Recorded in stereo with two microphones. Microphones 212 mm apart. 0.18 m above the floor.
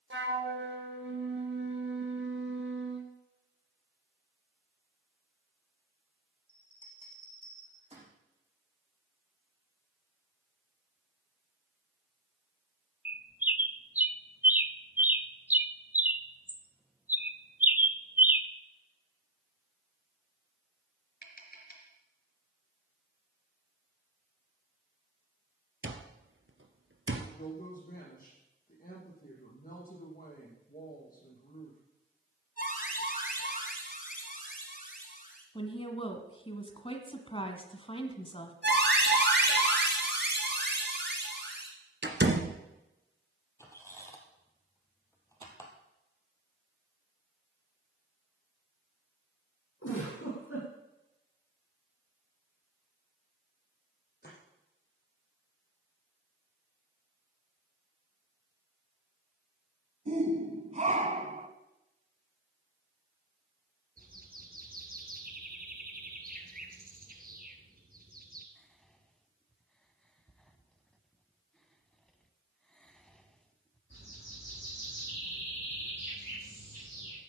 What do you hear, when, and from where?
0.1 s a flute: 65° right (ahead or behind), 2 m
6.5 s a bell: 30° right (ahead or behind), 6 m
13.1 s a bird: 10° right (ahead or behind), 0.8 m
21.2 s tapping: 45° left (ahead or behind), 3 m
25.8 s an alarm clock: 70° right (ahead or behind), 1.7 m
27.2 s a woman speaking: 40° left (ahead or behind), 6 m
32.6 s an alarm: 40° left (ahead or behind), 2.5 m
35.5 s a woman speaking: 25° left (ahead or behind), 1.7 m
38.6 s an alarm: 55° right (ahead or behind), 4 m
42.0 s a door slam: 55° right (ahead or behind), 1.6 m
43.6 s a squeak: 10° left (ahead or behind), 2.5 m
49.8 s a giggle: 80° left, 8.5 m
54.2 s chopping: 50° left (ahead or behind), 6 m
60.1 s a shout: 35° right (ahead or behind), 1.4 m
64.0 s a bird: 45° right (ahead or behind), 1.8 m
68.5 s whispering: 5° left (ahead or behind), 1.3 m
73.9 s a bird: 50° left (ahead or behind), 9 m